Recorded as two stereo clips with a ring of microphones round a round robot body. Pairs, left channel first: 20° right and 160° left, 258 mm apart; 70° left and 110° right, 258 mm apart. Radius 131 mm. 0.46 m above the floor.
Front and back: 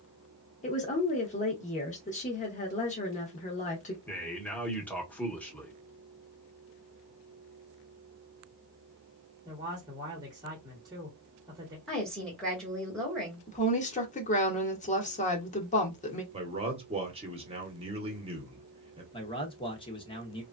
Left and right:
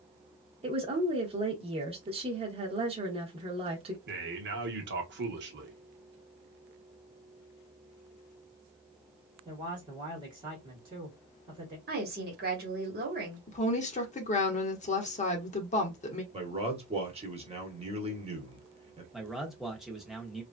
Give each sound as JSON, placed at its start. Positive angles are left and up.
{"t": 0.6, "sound": "a woman speaking", "azimuth_deg": -60, "distance_m": 0.8}
{"t": 4.1, "sound": "a man speaking", "azimuth_deg": -105, "distance_m": 1.0}
{"t": 9.4, "sound": "a man speaking", "azimuth_deg": -155, "distance_m": 1.2}
{"t": 11.9, "sound": "a woman speaking", "azimuth_deg": -110, "distance_m": 1.5}
{"t": 13.5, "sound": "a woman speaking", "azimuth_deg": 20, "distance_m": 1.0}
{"t": 16.3, "sound": "a man speaking", "azimuth_deg": -155, "distance_m": 1.0}
{"t": 19.1, "sound": "a man speaking", "azimuth_deg": -25, "distance_m": 0.8}